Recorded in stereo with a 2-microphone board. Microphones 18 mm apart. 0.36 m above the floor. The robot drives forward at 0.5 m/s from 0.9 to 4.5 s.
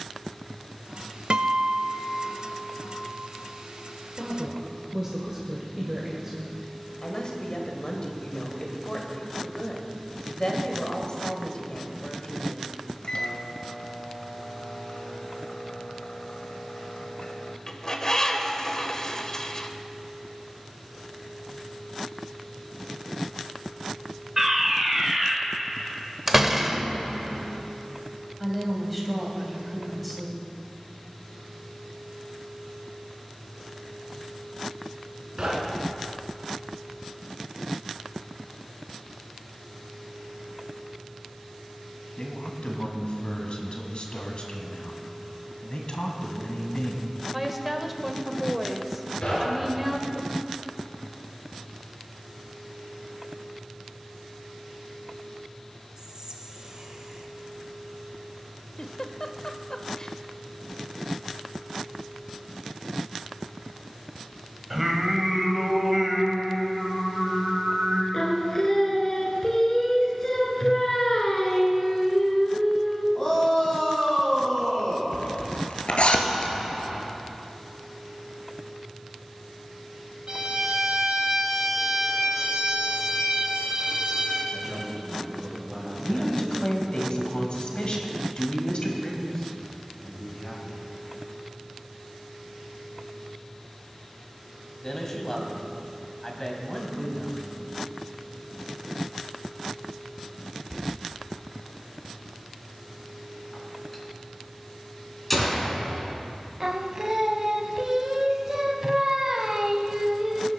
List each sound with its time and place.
1.3 s a guitar: 60° right (ahead or behind), 0.5 m; by 3.3 s 25° right (ahead or behind), 1.0 m
4.2 s a woman speaking: 20° right (ahead or behind), 1.4 m
7.0 s a woman speaking: 45° left (ahead or behind), 1.9 m
13.0 s a microwave: 50° left (ahead or behind), 1.1 m
17.7 s a bird: 30° left (ahead or behind), 0.9 m
24.4 s a fire alarm: 20° right (ahead or behind), 1.9 m
26.3 s a door slam: 10° right (ahead or behind), 1.0 m
28.4 s a woman speaking: centre (ahead or behind), 2.5 m
35.4 s knocking: 40° right (ahead or behind), 2.5 m
42.2 s a man speaking: 60° left (ahead or behind), 2 m
47.3 s a woman speaking: 5° right (ahead or behind), 1.2 m
49.2 s knocking: 50° left (ahead or behind), 4.5 m
56.0 s whispering: 35° right (ahead or behind), 1.3 m
58.8 s a giggle: 35° left (ahead or behind), 0.7 m
64.7 s singing: 10° right (ahead or behind), 2 m
68.1 s singing: 20° left (ahead or behind), 1.2 m
73.2 s a shout: 25° left (ahead or behind), 3 m
75.1 s a zipper: 85° left, 1.6 m
80.3 s a violin: 50° right (ahead or behind), 2 m
84.5 s a man speaking: 30° right (ahead or behind), 5 m
86.0 s a woman speaking: 55° left (ahead or behind), 2 m
89.0 s a man speaking: 20° left (ahead or behind), 3.5 m
94.8 s a man speaking: 25° left (ahead or behind), 2 m
100.7 s a door slam: 5° left (ahead or behind), 3 m
106.6 s singing: 25° right (ahead or behind), 0.6 m